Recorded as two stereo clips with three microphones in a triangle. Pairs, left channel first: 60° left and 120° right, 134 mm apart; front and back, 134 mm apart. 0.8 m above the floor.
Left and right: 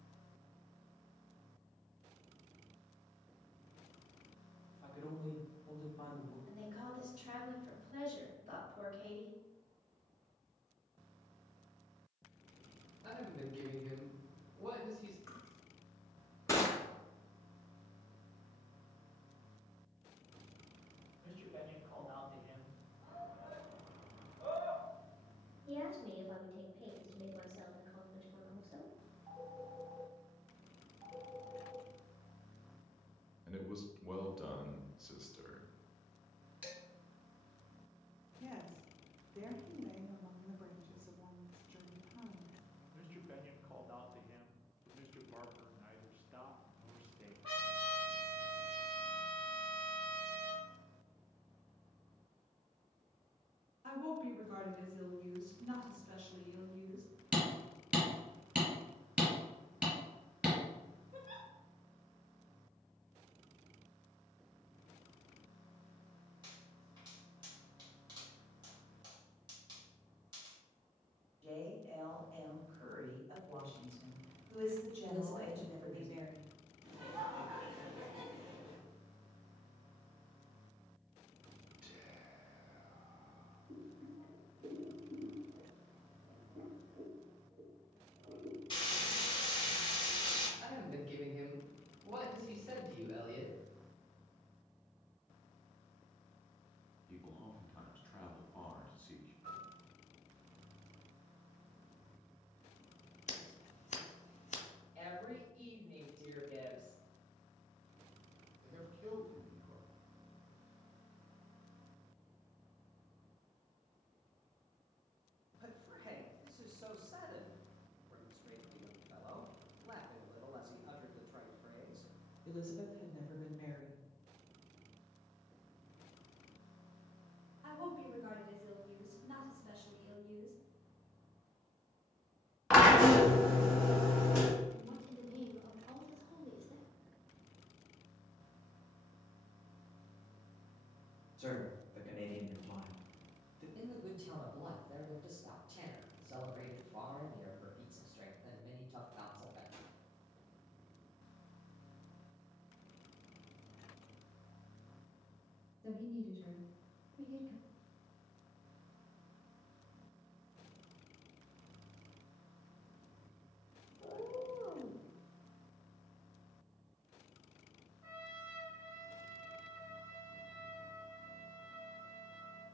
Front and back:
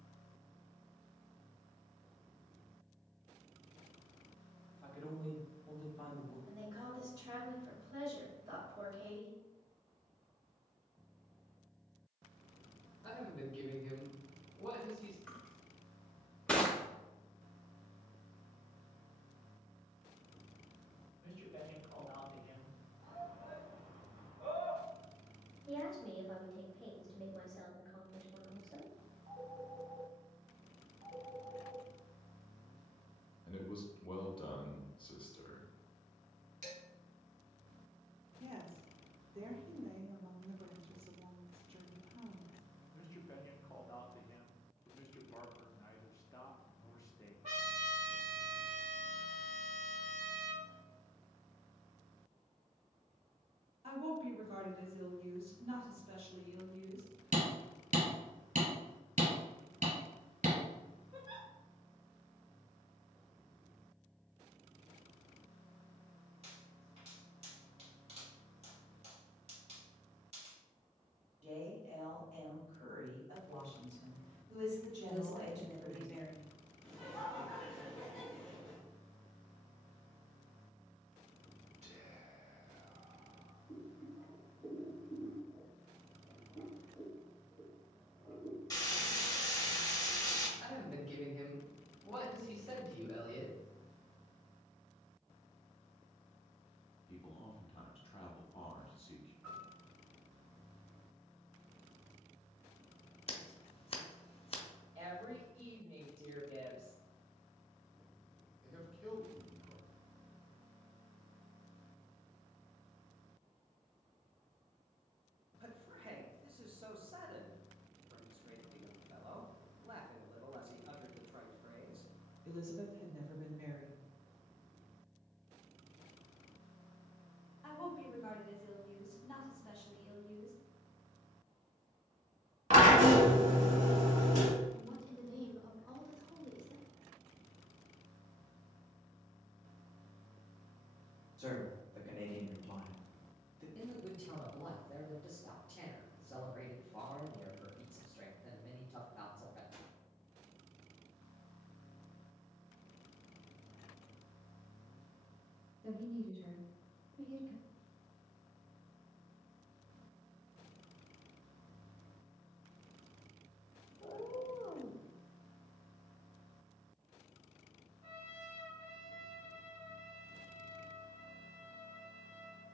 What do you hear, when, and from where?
4.7 s a man speaking: 60° left, 0.8 m
6.5 s a woman speaking: 135° right, 2.0 m
13.0 s a man speaking: 75° right, 1.3 m
15.3 s crushing: 65° left, 0.6 m
21.2 s a man speaking: 155° right, 1.9 m
23.0 s a shout: 155° right, 1.9 m
25.7 s a woman speaking: 85° right, 1.6 m
29.3 s a phone ringing: 175° left, 0.9 m
33.5 s a man speaking: 35° right, 0.7 m
36.6 s dishes clattering: 160° left, 1.2 m
38.4 s a woman speaking: 170° left, 0.7 m
42.9 s a man speaking: 50° right, 0.5 m
47.4 s a trumpet: 160° right, 1.5 m
53.8 s a woman speaking: 140° right, 1.5 m
57.3 s hammering: 160° left, 1.7 m
61.1 s a giggle: 125° right, 0.8 m
66.4 s a pop: 165° right, 1.5 m
71.4 s a woman speaking: 155° right, 1.9 m
75.1 s a woman speaking: 80° right, 1.1 m
76.8 s laughter: 80° right, 1.5 m
81.8 s whispering: 160° left, 1.7 m
83.7 s boiling: 95° right, 1.2 m
88.7 s frying: 45° left, 0.7 m
90.6 s a man speaking: 90° right, 1.3 m
97.1 s a man speaking: 15° right, 0.9 m
99.4 s a piano: 95° right, 2.0 m
103.3 s scissors: 40° left, 0.5 m
105.0 s a woman speaking: 140° right, 2.0 m
108.6 s a man speaking: 90° right, 1.4 m
115.6 s a man speaking: 160° right, 0.6 m
122.5 s a woman speaking: 130° left, 0.8 m
127.6 s a woman speaking: 85° right, 1.4 m
132.7 s a drill: 155° left, 1.2 m
134.7 s a woman speaking: 130° right, 0.9 m
141.4 s a man speaking: 125° right, 1.4 m
143.8 s a man speaking: 75° right, 0.7 m
149.7 s a gunshot: 140° right, 1.7 m
155.8 s a woman speaking: 175° left, 1.3 m
164.0 s a cat meowing: 25° left, 0.7 m
168.0 s a trumpet: 175° left, 0.9 m